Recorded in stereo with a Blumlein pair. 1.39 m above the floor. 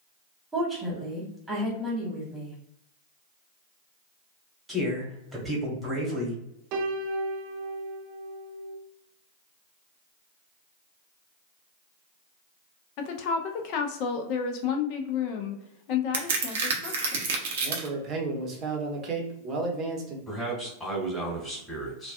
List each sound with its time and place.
0.5 s a woman speaking: 5° right, 1.2 m
4.7 s a man speaking: 5° right, 1.2 m
6.7 s a piano: 40° right, 0.5 m
13.0 s a woman speaking: 45° left, 0.5 m
16.1 s a crack: 55° right, 0.6 m
17.6 s a man speaking: 30° right, 0.8 m
20.3 s a man speaking: 5° left, 1.4 m